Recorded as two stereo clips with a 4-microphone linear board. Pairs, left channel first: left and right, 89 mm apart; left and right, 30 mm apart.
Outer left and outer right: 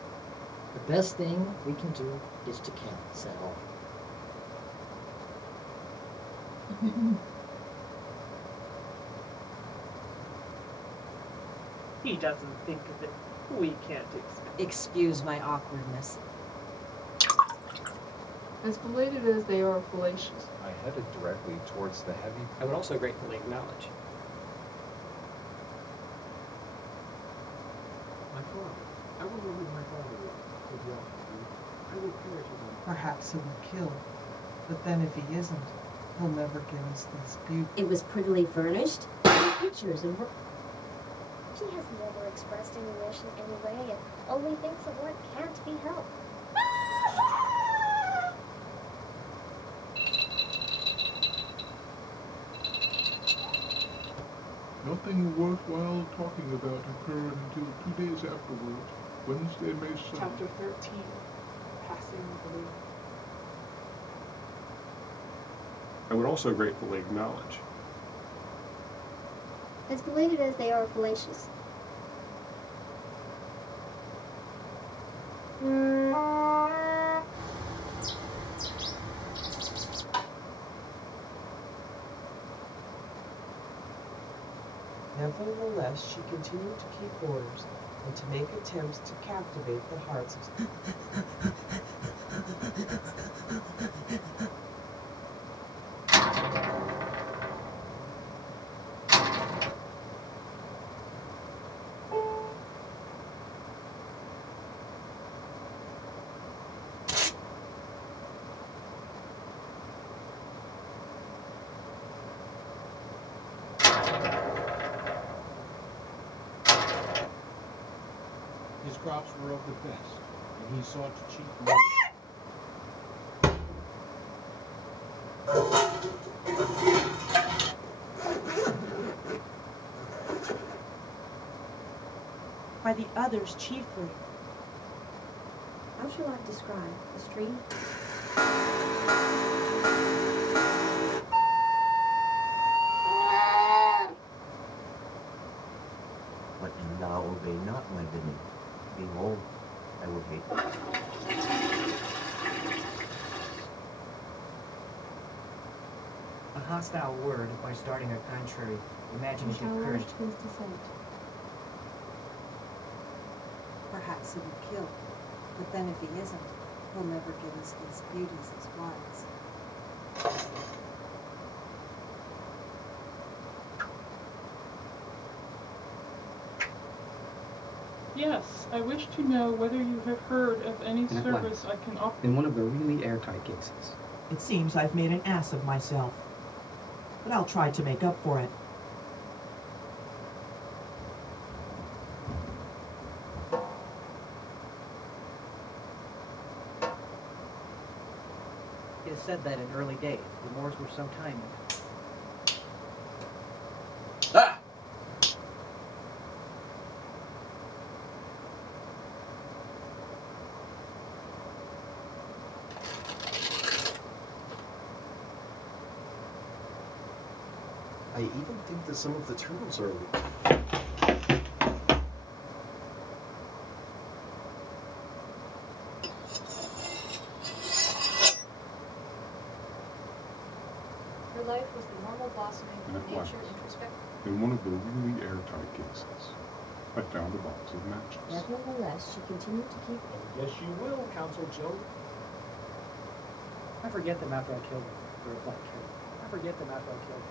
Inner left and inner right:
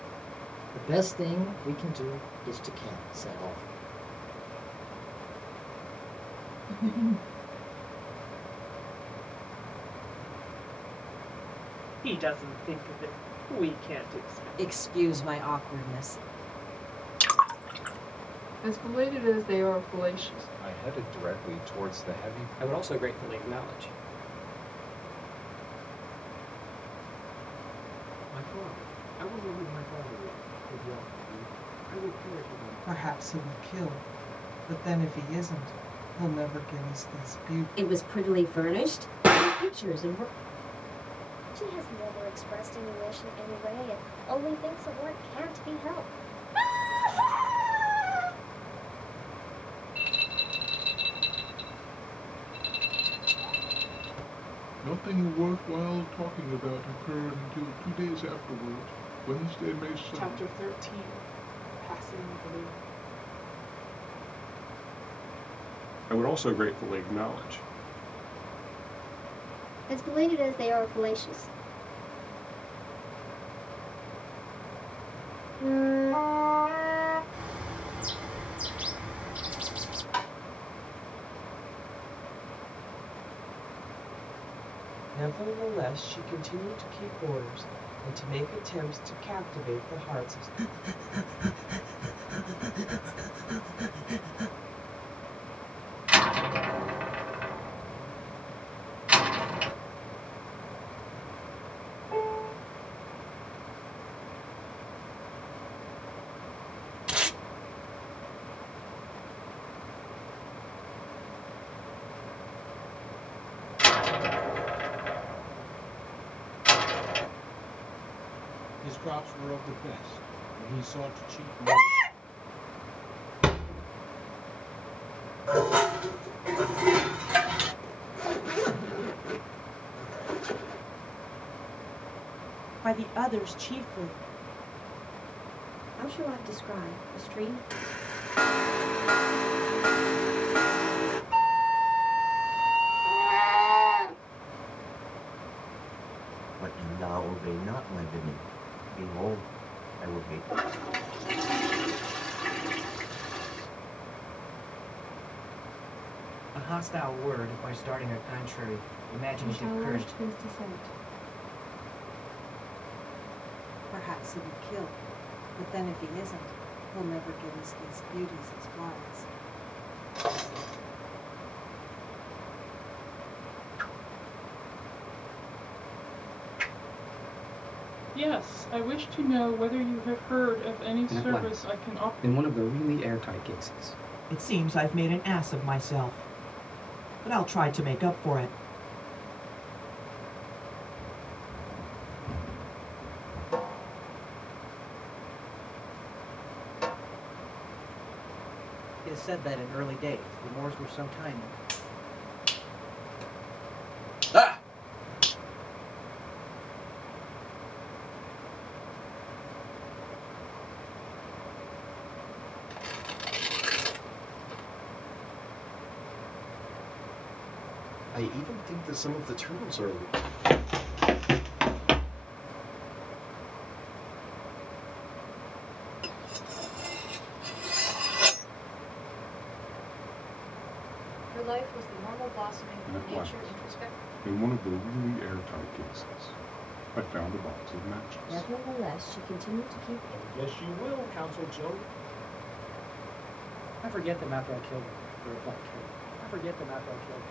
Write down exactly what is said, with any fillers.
The best thing we can do is to count, said Alfred. He doesn't think of it. We can't expect. Excuse my awkwardness. As belated as they are fallacious. I headed directly towards the heavy... I would also gratefully acknowledge. My father. I will go with my father. I will perish with him. Perhaps he will kill. But then if he isn't, he'll never give us this beauty. It was prettily furnished. Pictures and... She has never expressed any wish in any way and only thinks of what can't be helped. Nothing worthwhile talking about occurred until two days afterwards, Wednesday, May seventh. Chapter thirteen, Passing Blue. I would also gratefully acknowledge. As belated as they are fallacious. Nevertheless, she continued to keep orders and to make attempts to captivate the hearts of... His crops were of the best, and he sought to cheat no one. By the others chiefly. How shall I describe the strange... But an thou obey not my bidding, behold, I will hate. A hostile word by starting a contrary imaginative current. His dissent. Perhaps he will kill, but then if he isn't, he'll never give us these beauties as wives. Yes, I wish to know whether you have heard of any and service I can offer. In one of the really airtight cases. It seems I've made an ass of myself, but I'll try to make up for it. It is said that in early days, the Moors were sometime in a... Ah! I even think that some of the turtles are... Your life was the normal blossoming of a nature introspective. In one of the really airtight cases, I found a box of matches. Nevertheless, she continued to keep... Oh, yes, you will, Counsel Joe. I forget them after I kill them, I replied carelessly. I forget them after I kill them.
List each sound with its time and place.
0.7 s a man speaking: 10° left (ahead or behind), 1.5 m
6.7 s a giggle: 60° right (ahead or behind), 1.3 m
12.0 s a woman speaking: 20° left (ahead or behind), 1.2 m
14.6 s a woman speaking: 5° left (ahead or behind), 0.7 m
17.2 s a splash: 55° left (ahead or behind), 1.0 m
18.6 s a woman speaking: 50° right (ahead or behind), 1.4 m
20.6 s a man speaking: 20° right (ahead or behind), 1.3 m
22.6 s a man speaking: centre (ahead or behind), 0.9 m
28.3 s a man speaking: 40° left (ahead or behind), 1.6 m
32.9 s a woman speaking: 15° right (ahead or behind), 1.2 m
37.8 s a woman speaking: 40° left (ahead or behind), 1.5 m
39.2 s a gunshot: 55° right (ahead or behind), 1.0 m
41.5 s a woman speaking: 10° right (ahead or behind), 0.9 m
46.5 s laughter: 40° right (ahead or behind), 1.7 m
50.0 s a rattle: 65° right (ahead or behind), 1.2 m
54.8 s a man speaking: 30° right (ahead or behind), 0.8 m
60.1 s a woman speaking: 25° right (ahead or behind), 1.0 m
66.1 s a man speaking: 25° left (ahead or behind), 0.7 m
69.9 s a woman speaking: 40° left (ahead or behind), 0.9 m
75.6 s a flute: 40° left (ahead or behind), 1.2 m
77.3 s a bird: 55° right (ahead or behind), 0.8 m
80.1 s tapping: 65° left (ahead or behind), 0.8 m
85.1 s a woman speaking: 35° right (ahead or behind), 1.7 m
90.6 s breathing: 55° right (ahead or behind), 1.3 m
96.1 s a door slam: 55° right (ahead or behind), 1.4 m
102.1 s a piano: 55° left (ahead or behind), 1.1 m
107.1 s tape being pulled: 40° right (ahead or behind), 1.0 m
113.8 s a door slam: 50° left (ahead or behind), 1.1 m
118.8 s a man speaking: 20° right (ahead or behind), 0.6 m
121.7 s a baby crying: 50° right (ahead or behind), 1.4 m
123.4 s a thud: 35° right (ahead or behind), 0.8 m
125.5 s dishes clattering: 65° right (ahead or behind), 1.2 m
127.8 s a zipper: 35° left (ahead or behind), 0.5 m
132.8 s a woman speaking: centre (ahead or behind), 0.7 m
136.0 s a woman speaking: 35° right (ahead or behind), 1.1 m
137.7 s a chime: 45° left (ahead or behind), 0.6 m
141.3 s a flute: 35° right (ahead or behind), 1.6 m
143.1 s a cat meowing: 60° left (ahead or behind), 0.8 m
146.6 s a man speaking: 40° right (ahead or behind), 1.5 m
150.5 s a toilet flushing: 25° left (ahead or behind), 1.4 m
156.5 s a man speaking: 35° right (ahead or behind), 1.6 m
159.4 s a woman speaking: 35° right (ahead or behind), 1.7 m
163.9 s a woman speaking: 30° left (ahead or behind), 1.1 m
170.2 s a drawer: 25° right (ahead or behind), 0.6 m
173.8 s a whoosh: 40° right (ahead or behind), 1.4 m
178.2 s a woman speaking: 15° right (ahead or behind), 1.1 m
181.1 s a man speaking: 15° right (ahead or behind), 0.8 m
184.3 s a man speaking: 50° left (ahead or behind), 1.2 m
191.0 s running footsteps: 20° right (ahead or behind), 0.9 m; by 193.4 s 40° left (ahead or behind), 1.0 m
193.5 s a cupboard door: 25° left (ahead or behind), 0.7 m
199.1 s a man speaking: 15° right (ahead or behind), 0.7 m
201.7 s a finger snap: 45° left (ahead or behind), 1.3 m
204.3 s a shout: 25° right (ahead or behind), 0.9 m
212.7 s tearing paper: 50° left (ahead or behind), 0.9 m
218.1 s a man speaking: 35° right (ahead or behind), 1.4 m
220.1 s running footsteps: 35° left (ahead or behind), 0.9 m; by 222.2 s 50° right (ahead or behind), 0.8 m
226.0 s cutlery clinking: 70° right (ahead or behind), 1.0 m
231.3 s a woman speaking: 35° right (ahead or behind), 1.7 m
232.9 s a man speaking: 10° left (ahead or behind), 0.6 m
238.3 s a woman speaking: 45° right (ahead or behind), 1.5 m
240.1 s a man speaking: 20° left (ahead or behind), 1.3 m
243.8 s a man speaking: 25° right (ahead or behind), 0.9 m
246.2 s a man speaking: 30° left (ahead or behind), 1.2 m